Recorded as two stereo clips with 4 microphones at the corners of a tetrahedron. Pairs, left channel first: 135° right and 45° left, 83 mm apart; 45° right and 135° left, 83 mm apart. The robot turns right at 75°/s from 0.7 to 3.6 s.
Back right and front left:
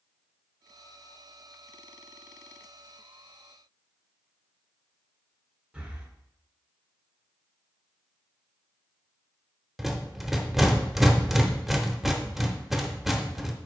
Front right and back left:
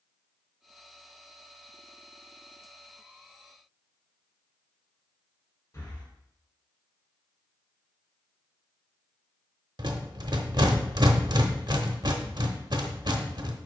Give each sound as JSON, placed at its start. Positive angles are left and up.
{"t": 5.7, "sound": "breathing", "azimuth_deg": -25, "distance_m": 1.9}
{"t": 9.8, "sound": "a rattle", "azimuth_deg": 135, "distance_m": 0.9}